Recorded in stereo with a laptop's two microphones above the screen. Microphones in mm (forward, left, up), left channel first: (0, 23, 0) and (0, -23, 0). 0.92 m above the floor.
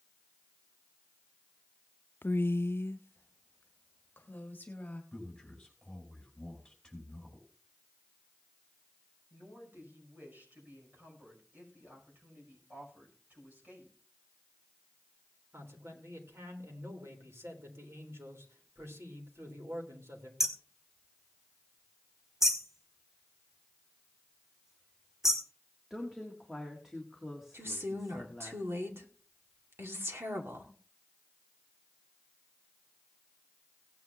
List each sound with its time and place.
2.2 s a woman speaking: 55° left (ahead or behind), 0.6 m; by 5.0 s 40° left (ahead or behind), 1.5 m
5.1 s a man speaking: 10° left (ahead or behind), 5 m
9.3 s a woman speaking: 45° right (ahead or behind), 5 m
15.5 s a man speaking: 80° right, 4 m
20.4 s hammering: 10° right (ahead or behind), 1.5 m
25.9 s a woman speaking: 5° right (ahead or behind), 1.7 m
27.5 s a woman speaking: 65° right (ahead or behind), 2 m